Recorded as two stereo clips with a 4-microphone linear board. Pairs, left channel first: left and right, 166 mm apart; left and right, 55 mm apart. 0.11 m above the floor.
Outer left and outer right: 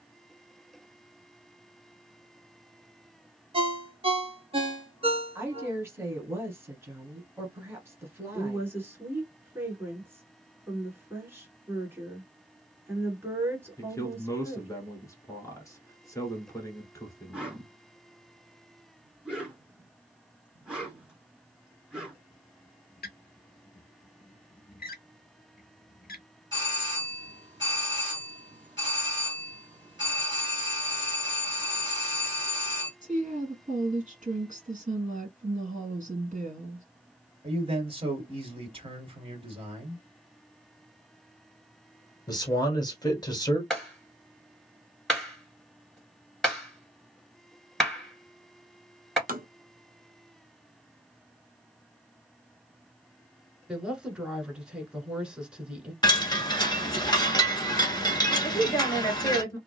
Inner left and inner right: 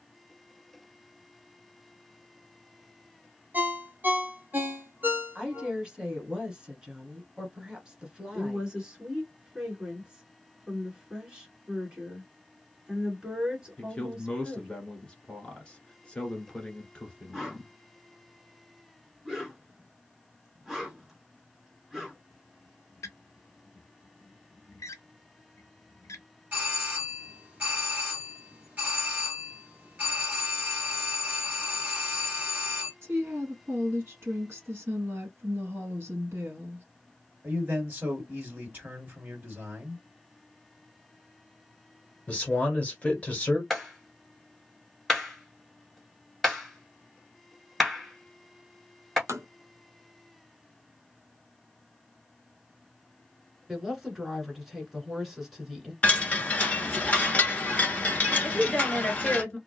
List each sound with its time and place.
3.5 s a ringtone: 35° right (ahead or behind), 0.8 m
5.3 s a woman speaking: 15° right (ahead or behind), 1.2 m
8.3 s a woman speaking: 15° right (ahead or behind), 1.8 m
13.8 s a man speaking: 20° left (ahead or behind), 1.2 m
17.3 s a whoosh: 5° right (ahead or behind), 1.5 m
22.3 s a squeak: 65° left (ahead or behind), 0.5 m
26.5 s a doorbell: 25° right (ahead or behind), 2.5 m
33.0 s a woman speaking: 45° right (ahead or behind), 2 m
37.4 s a man speaking: 35° right (ahead or behind), 2 m
42.3 s a man speaking: 25° left (ahead or behind), 1.3 m
43.7 s a clap: centre (ahead or behind), 1.5 m
49.3 s tapping: 60° right (ahead or behind), 0.5 m
53.7 s a woman speaking: 5° right (ahead or behind), 1.1 m
56.0 s a chime: 25° left (ahead or behind), 0.9 m
58.4 s a woman speaking: 20° left (ahead or behind), 1.6 m